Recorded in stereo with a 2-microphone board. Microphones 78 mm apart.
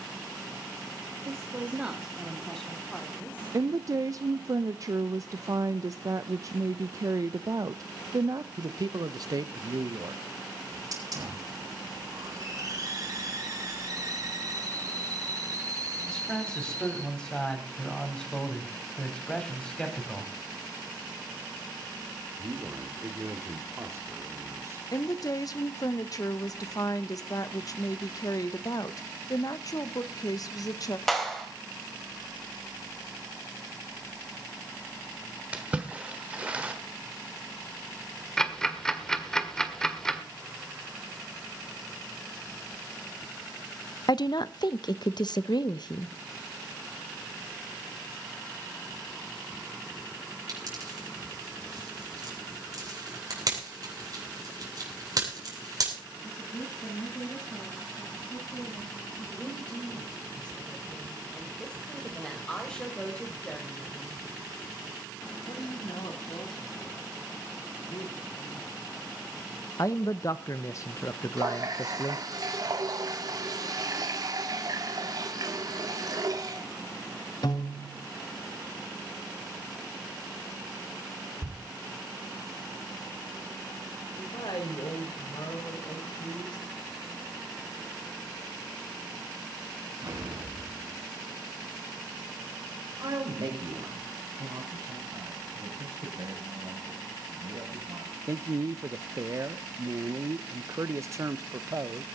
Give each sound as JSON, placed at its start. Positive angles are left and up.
{"t": 1.2, "sound": "a woman speaking", "side_deg": -40, "distance_m": 1.6}
{"t": 3.5, "sound": "a woman speaking", "side_deg": -45, "distance_m": 0.5}
{"t": 8.6, "sound": "a man speaking", "side_deg": -55, "distance_m": 1.0}
{"t": 10.7, "sound": "a hiss", "side_deg": -50, "distance_m": 6.5}
{"t": 16.1, "sound": "a man speaking", "side_deg": 10, "distance_m": 3.5}
{"t": 22.4, "sound": "a man speaking", "side_deg": -35, "distance_m": 2.0}
{"t": 24.9, "sound": "a woman speaking", "side_deg": 50, "distance_m": 1.0}
{"t": 31.1, "sound": "a clap", "side_deg": 0, "distance_m": 4.5}
{"t": 35.5, "sound": "a splash", "side_deg": -15, "distance_m": 1.5}
{"t": 38.4, "sound": "ticking", "side_deg": 5, "distance_m": 1.8}
{"t": 44.1, "sound": "a woman speaking", "side_deg": 65, "distance_m": 0.6}
{"t": 50.5, "sound": "a pop", "side_deg": -55, "distance_m": 7.5}
{"t": 56.2, "sound": "a woman speaking", "side_deg": 75, "distance_m": 10.0}
{"t": 59.3, "sound": "a woman speaking", "side_deg": 10, "distance_m": 4.5}
{"t": 65.5, "sound": "a woman speaking", "side_deg": 70, "distance_m": 3.0}
{"t": 69.8, "sound": "a man speaking", "side_deg": 45, "distance_m": 0.7}
{"t": 71.4, "sound": "a running tap", "side_deg": -50, "distance_m": 1.1}
{"t": 77.4, "sound": "a piano", "side_deg": 60, "distance_m": 1.2}
{"t": 81.4, "sound": "a thud", "side_deg": -15, "distance_m": 2.0}
{"t": 84.2, "sound": "a woman speaking", "side_deg": 80, "distance_m": 5.0}
{"t": 90.0, "sound": "an explosion", "side_deg": -85, "distance_m": 6.0}
{"t": 93.0, "sound": "a man speaking", "side_deg": -70, "distance_m": 5.5}
{"t": 94.4, "sound": "a man speaking", "side_deg": -85, "distance_m": 6.0}
{"t": 98.3, "sound": "a man speaking", "side_deg": -40, "distance_m": 0.7}